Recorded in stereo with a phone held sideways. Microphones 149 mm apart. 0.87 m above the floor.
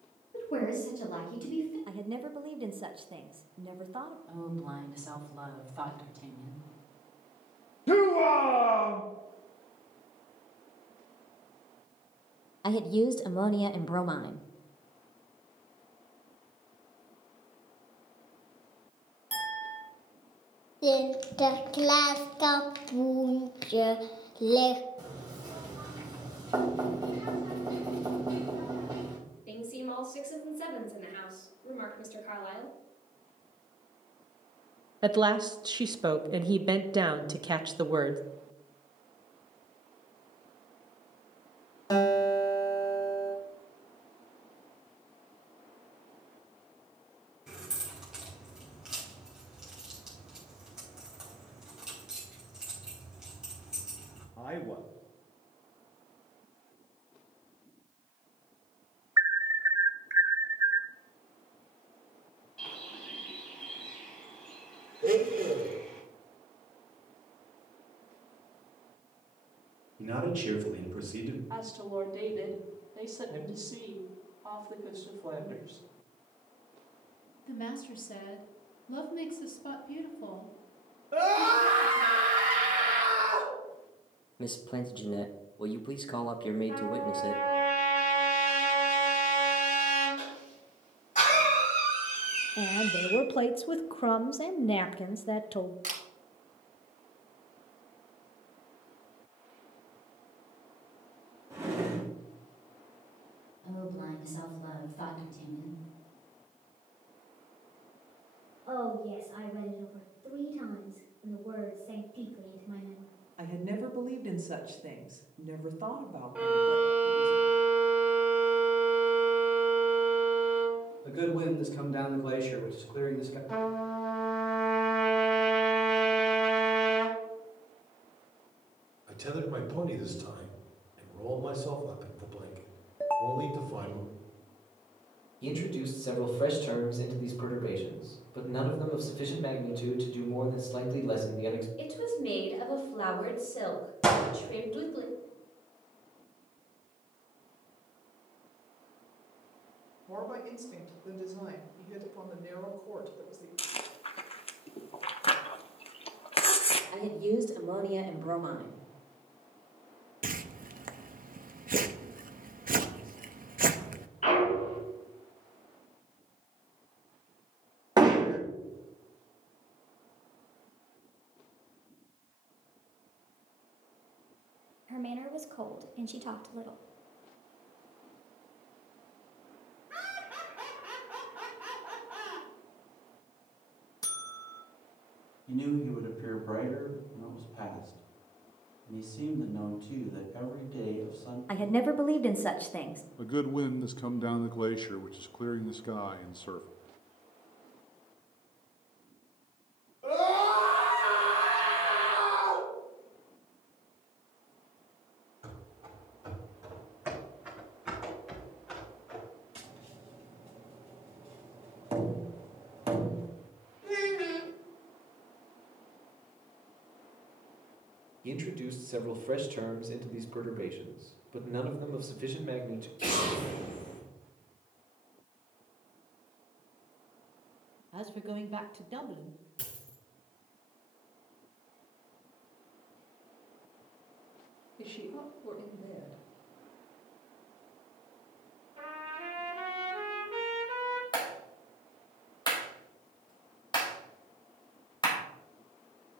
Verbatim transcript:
But where is such a lackey to be found? I had never believed in such things. Never thought of them. Oh, blind self-love, thought D'Artagnan. To arms! I had used ammonia and bromine. Sinterklaaskapoentje ligt. Things seem all sixes and sevens in the house, remarked Mister Carlyle. At last she spoke, and he bent down to catch the word. I won. He nodded cheerfully and proceeded. As to Lord David, they sent him to sea, off the coast of Flanders. The master said, love makes the spot beautiful. Miss Plantagenet, will you please call up your maid to witness it? And there were plates with crumbs and napkins that told. Oh, blind self-love, thought D'Artagnan. Oh, yes, I read it over three times, and the words sank deeply into my memory. I had never believed in such things, never thought about them, but a good wind has come down the glacier, which is clearing the sky. I tethered my pony this time and rolled myself up in the blanket, only to find one. He introduced several fresh terms into these perturbations, but none of them of sufficient magnitude to do more than slightly lessen the unexpected. It was made of a flowered silk, trimmed with gl- More by instinct than design, he hit upon the narrow court that was the... I had used ammonia and bromine. Her manner was cold, and she talked little. He knew he would appear brighter when it was past, and he seemed to know, too, that every day of sun... I had never believed in such things. A good wind has come down the glacier, which is clearing the sky and surf. He introduced several fresh terms into these perturbations, but none of them of sufficient magnitude. As for going back to Dublin, is she up or in bed?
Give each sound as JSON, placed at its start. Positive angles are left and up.
{"t": 0.3, "sound": "a woman speaking", "side_deg": 55, "distance_m": 2.0}
{"t": 1.9, "sound": "a woman speaking", "side_deg": -40, "distance_m": 0.9}
{"t": 4.3, "sound": "a woman speaking", "side_deg": -10, "distance_m": 4.5}
{"t": 7.9, "sound": "a shout", "side_deg": 45, "distance_m": 0.8}
{"t": 12.6, "sound": "a woman speaking", "side_deg": 30, "distance_m": 0.5}
{"t": 19.3, "sound": "a clink", "side_deg": 50, "distance_m": 4.0}
{"t": 20.8, "sound": "singing", "side_deg": 30, "distance_m": 0.6}
{"t": 25.0, "sound": "knocking", "side_deg": -25, "distance_m": 3.0}
{"t": 29.5, "sound": "a woman speaking", "side_deg": 65, "distance_m": 3.0}
{"t": 35.0, "sound": "a woman speaking", "side_deg": -30, "distance_m": 0.6}
{"t": 41.9, "sound": "a guitar", "side_deg": 25, "distance_m": 1.5}
{"t": 47.5, "sound": "keys jangling", "side_deg": -5, "distance_m": 3.5}
{"t": 54.4, "sound": "a man speaking", "side_deg": 15, "distance_m": 0.9}
{"t": 59.2, "sound": "an alarm", "side_deg": -25, "distance_m": 0.5}
{"t": 62.6, "sound": "a bird", "side_deg": 5, "distance_m": 5.0}
{"t": 65.0, "sound": "a blender", "side_deg": -80, "distance_m": 1.2}
{"t": 70.0, "sound": "a man speaking", "side_deg": -60, "distance_m": 2.0}
{"t": 71.5, "sound": "a woman speaking", "side_deg": -25, "distance_m": 2.0}
{"t": 77.5, "sound": "a woman speaking", "side_deg": 75, "distance_m": 1.6}
{"t": 81.1, "sound": "a scream", "side_deg": -65, "distance_m": 1.7}
{"t": 84.4, "sound": "a man speaking", "side_deg": 35, "distance_m": 0.8}
{"t": 86.7, "sound": "a trumpet", "side_deg": 80, "distance_m": 4.0}
{"t": 90.2, "sound": "a cough", "side_deg": 65, "distance_m": 5.0}
{"t": 92.6, "sound": "a woman speaking", "side_deg": 40, "distance_m": 0.6}
{"t": 95.8, "sound": "a camera shutter", "side_deg": -65, "distance_m": 1.6}
{"t": 101.5, "sound": "a drawer", "side_deg": -20, "distance_m": 3.5}
{"t": 103.6, "sound": "a woman speaking", "side_deg": 85, "distance_m": 4.5}
{"t": 108.7, "sound": "a woman speaking", "side_deg": -40, "distance_m": 3.0}
{"t": 113.4, "sound": "a woman speaking", "side_deg": -70, "distance_m": 1.8}
{"t": 116.3, "sound": "a violin", "side_deg": -10, "distance_m": 1.1}
{"t": 121.0, "sound": "a man speaking", "side_deg": 35, "distance_m": 3.5}
{"t": 123.5, "sound": "a trumpet", "side_deg": 5, "distance_m": 2.5}
{"t": 129.1, "sound": "a man speaking", "side_deg": -30, "distance_m": 2.5}
{"t": 133.0, "sound": "a ringtone", "side_deg": 10, "distance_m": 0.6}
{"t": 135.4, "sound": "a man speaking", "side_deg": 40, "distance_m": 4.0}
{"t": 141.8, "sound": "a woman speaking", "side_deg": 40, "distance_m": 3.5}
{"t": 144.0, "sound": "a gunshot", "side_deg": 5, "distance_m": 4.5}
{"t": 150.1, "sound": "a woman speaking", "side_deg": -20, "distance_m": 2.5}
{"t": 153.6, "sound": "chewing", "side_deg": 45, "distance_m": 0.6}
{"t": 156.9, "sound": "a woman speaking", "side_deg": -70, "distance_m": 2.0}
{"t": 160.2, "sound": "a whoosh", "side_deg": -80, "distance_m": 0.6}
{"t": 164.2, "sound": "a clunk", "side_deg": 65, "distance_m": 4.0}
{"t": 168.0, "sound": "hammering", "side_deg": -30, "distance_m": 1.4}
{"t": 174.9, "sound": "a woman speaking", "side_deg": -50, "distance_m": 1.0}
{"t": 179.9, "sound": "laughter", "side_deg": -10, "distance_m": 4.0}
{"t": 184.0, "sound": "a buzzer", "side_deg": 25, "distance_m": 0.7}
{"t": 185.5, "sound": "a man speaking", "side_deg": 30, "distance_m": 5.5}
{"t": 191.5, "sound": "a woman speaking", "side_deg": 10, "distance_m": 1.0}
{"t": 193.2, "sound": "a man speaking", "side_deg": 35, "distance_m": 0.5}
{"t": 200.0, "sound": "a scream", "side_deg": 45, "distance_m": 5.0}
{"t": 205.4, "sound": "running footsteps", "side_deg": -45, "distance_m": 3.0}
{"t": 209.6, "sound": "tapping", "side_deg": -45, "distance_m": 2.5}
{"t": 213.8, "sound": "a child speaking", "side_deg": -5, "distance_m": 4.0}
{"t": 218.2, "sound": "a man speaking", "side_deg": -75, "distance_m": 1.6}
{"t": 223.0, "sound": "an explosion", "side_deg": 75, "distance_m": 3.0}
{"t": 227.9, "sound": "a woman speaking", "side_deg": -45, "distance_m": 1.0}
{"t": 229.6, "sound": "a dropped coin", "side_deg": 10, "distance_m": 3.5}
{"t": 234.8, "sound": "a woman speaking", "side_deg": 35, "distance_m": 1.8}
{"t": 238.8, "sound": "a trumpet", "side_deg": -40, "distance_m": 3.5}
{"t": 241.1, "sound": "a clap", "side_deg": 35, "distance_m": 3.0}